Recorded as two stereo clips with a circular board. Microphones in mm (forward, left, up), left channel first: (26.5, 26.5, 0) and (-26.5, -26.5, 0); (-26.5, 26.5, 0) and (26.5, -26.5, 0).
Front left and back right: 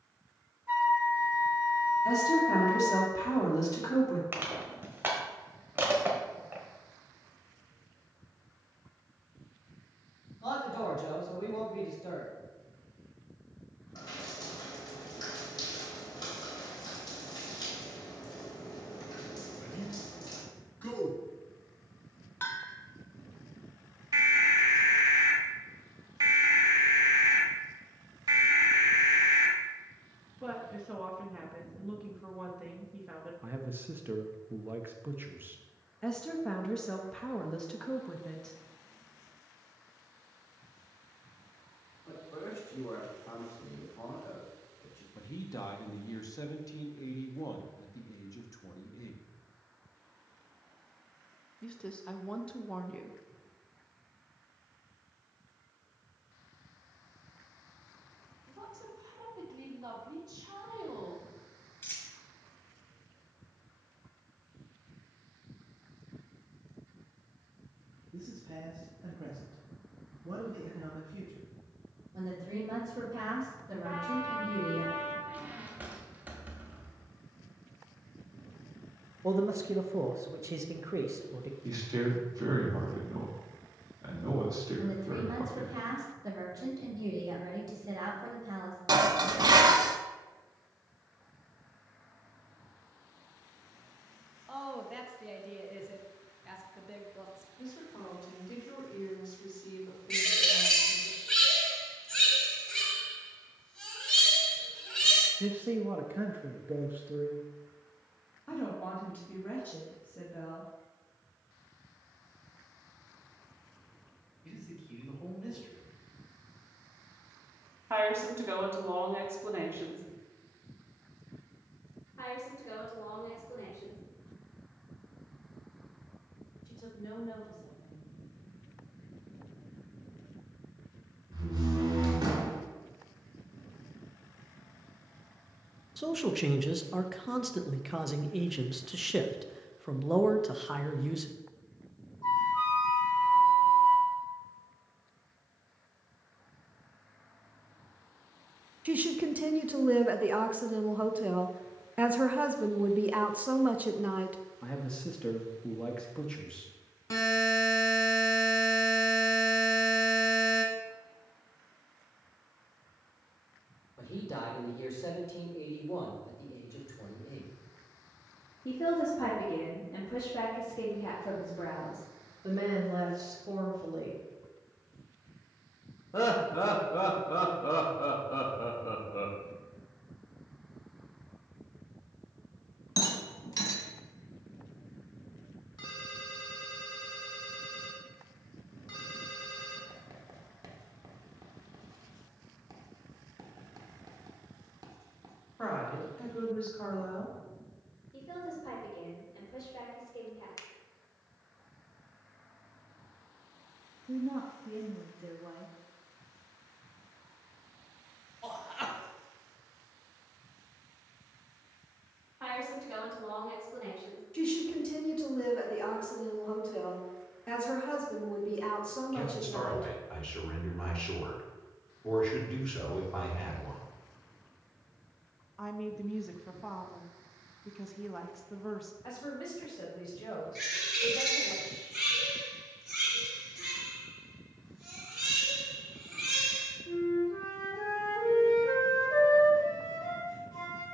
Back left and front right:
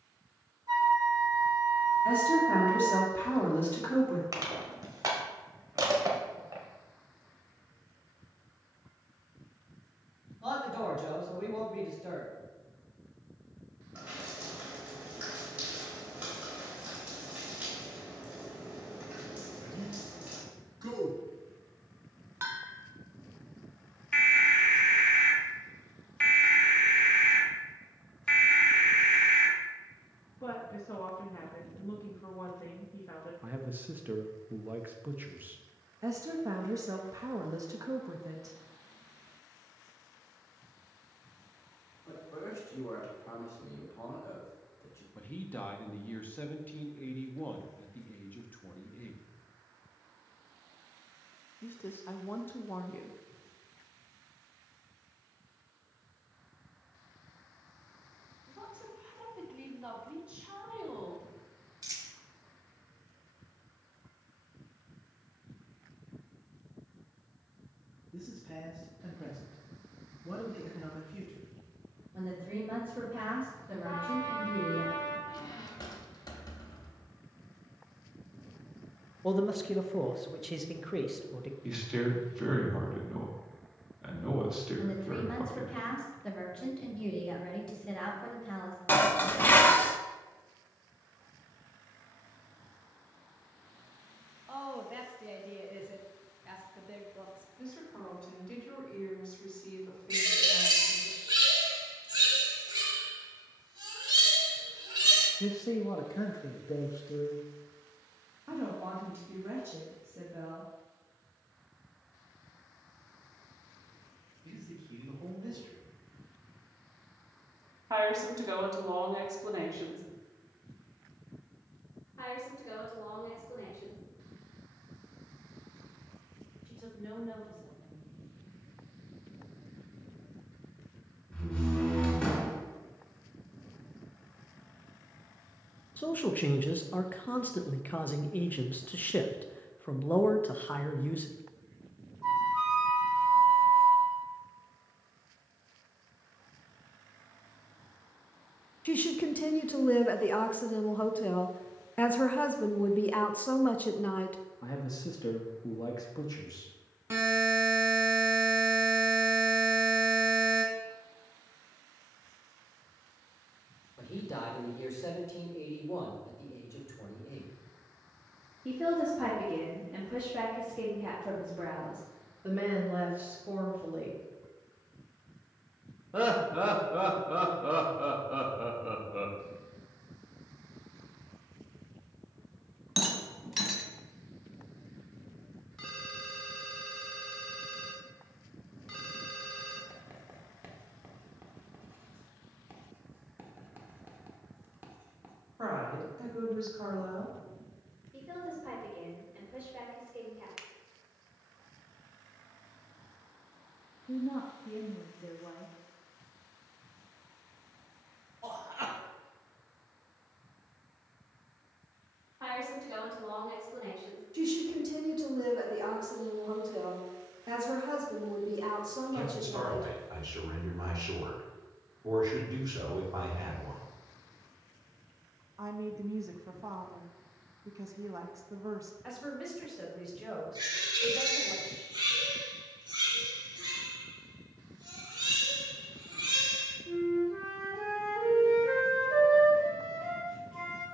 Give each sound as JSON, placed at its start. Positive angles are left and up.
{"t": 0.7, "sound": "a flute", "azimuth_deg": -65, "distance_m": 3.5}
{"t": 2.0, "sound": "a woman speaking", "azimuth_deg": 75, "distance_m": 2.0}
{"t": 4.3, "sound": "crushing", "azimuth_deg": -75, "distance_m": 1.2}
{"t": 10.4, "sound": "a man speaking", "azimuth_deg": 35, "distance_m": 3.0}
{"t": 13.9, "sound": "dripping", "azimuth_deg": 25, "distance_m": 3.0}
{"t": 19.6, "sound": "a man speaking", "azimuth_deg": -20, "distance_m": 2.5}
{"t": 22.4, "sound": "a bell", "azimuth_deg": 0, "distance_m": 0.6}
{"t": 24.1, "sound": "an alarm", "azimuth_deg": -150, "distance_m": 1.3}
{"t": 30.4, "sound": "a woman speaking", "azimuth_deg": 155, "distance_m": 0.9}
{"t": 33.4, "sound": "a man speaking", "azimuth_deg": -95, "distance_m": 0.7}
{"t": 36.0, "sound": "a woman speaking", "azimuth_deg": -35, "distance_m": 0.6}
{"t": 42.0, "sound": "a man speaking", "azimuth_deg": 90, "distance_m": 1.7}
{"t": 45.1, "sound": "a man speaking", "azimuth_deg": 70, "distance_m": 0.8}
{"t": 51.6, "sound": "a woman speaking", "azimuth_deg": 110, "distance_m": 0.6}
{"t": 58.5, "sound": "a woman speaking", "azimuth_deg": -120, "distance_m": 1.7}
{"t": 61.8, "sound": "a dropped coin", "azimuth_deg": -15, "distance_m": 1.4}
{"t": 68.1, "sound": "a man speaking", "azimuth_deg": -135, "distance_m": 1.0}
{"t": 72.1, "sound": "a woman speaking", "azimuth_deg": -105, "distance_m": 2.0}
{"t": 73.8, "sound": "a trumpet", "azimuth_deg": -65, "distance_m": 3.5}
{"t": 75.3, "sound": "a squeak", "azimuth_deg": 160, "distance_m": 0.9}
{"t": 79.2, "sound": "a man speaking", "azimuth_deg": -135, "distance_m": 0.7}
{"t": 81.6, "sound": "a man speaking", "azimuth_deg": -125, "distance_m": 1.7}
{"t": 84.8, "sound": "a woman speaking", "azimuth_deg": -150, "distance_m": 1.5}
{"t": 88.9, "sound": "dishes clattering", "azimuth_deg": -160, "distance_m": 0.5}
{"t": 94.5, "sound": "a woman speaking", "azimuth_deg": -75, "distance_m": 1.0}
{"t": 97.6, "sound": "a woman speaking", "azimuth_deg": 60, "distance_m": 2.0}
{"t": 100.1, "sound": "a bird", "azimuth_deg": -35, "distance_m": 1.4}
{"t": 105.4, "sound": "a man speaking", "azimuth_deg": 170, "distance_m": 0.6}
{"t": 108.5, "sound": "a woman speaking", "azimuth_deg": -10, "distance_m": 1.2}
{"t": 114.4, "sound": "a man speaking", "azimuth_deg": -55, "distance_m": 3.0}
{"t": 117.9, "sound": "a woman speaking", "azimuth_deg": -80, "distance_m": 1.5}
{"t": 122.2, "sound": "a woman speaking", "azimuth_deg": 95, "distance_m": 2.5}
{"t": 126.7, "sound": "a woman speaking", "azimuth_deg": 25, "distance_m": 2.5}
{"t": 131.3, "sound": "a door slam", "azimuth_deg": -150, "distance_m": 1.9}
{"t": 136.0, "sound": "a man speaking", "azimuth_deg": 145, "distance_m": 0.5}
{"t": 142.2, "sound": "a flute", "azimuth_deg": 35, "distance_m": 2.0}
{"t": 148.8, "sound": "a woman speaking", "azimuth_deg": 180, "distance_m": 0.5}
{"t": 154.6, "sound": "a man speaking", "azimuth_deg": 120, "distance_m": 0.9}
{"t": 157.1, "sound": "a buzzer", "azimuth_deg": 10, "distance_m": 1.3}
{"t": 164.0, "sound": "a man speaking", "azimuth_deg": 85, "distance_m": 2.0}
{"t": 168.7, "sound": "a woman speaking", "azimuth_deg": 25, "distance_m": 1.4}
{"t": 172.4, "sound": "a woman speaking", "azimuth_deg": -110, "distance_m": 1.7}
{"t": 176.1, "sound": "laughter", "azimuth_deg": 20, "distance_m": 1.3}
{"t": 183.0, "sound": "a rattle", "azimuth_deg": 40, "distance_m": 1.1}
{"t": 185.8, "sound": "a ringtone", "azimuth_deg": 55, "distance_m": 2.5}
{"t": 189.9, "sound": "writing", "azimuth_deg": -110, "distance_m": 1.1}
{"t": 195.6, "sound": "a woman speaking", "azimuth_deg": -25, "distance_m": 2.0}
{"t": 198.1, "sound": "a woman speaking", "azimuth_deg": 25, "distance_m": 3.5}
{"t": 200.6, "sound": "a finger snap", "azimuth_deg": 35, "distance_m": 0.6}
{"t": 204.1, "sound": "a woman speaking", "azimuth_deg": -175, "distance_m": 0.9}
{"t": 208.4, "sound": "a man speaking", "azimuth_deg": -50, "distance_m": 1.0}
{"t": 212.4, "sound": "a woman speaking", "azimuth_deg": -80, "distance_m": 3.0}
{"t": 214.3, "sound": "a woman speaking", "azimuth_deg": -30, "distance_m": 2.0}
{"t": 219.1, "sound": "a man speaking", "azimuth_deg": -35, "distance_m": 2.5}
{"t": 225.6, "sound": "a woman speaking", "azimuth_deg": -45, "distance_m": 0.6}
{"t": 229.0, "sound": "a woman speaking", "azimuth_deg": 40, "distance_m": 2.5}
{"t": 230.6, "sound": "a bird", "azimuth_deg": -55, "distance_m": 3.0}
{"t": 236.9, "sound": "a flute", "azimuth_deg": 35, "distance_m": 2.0}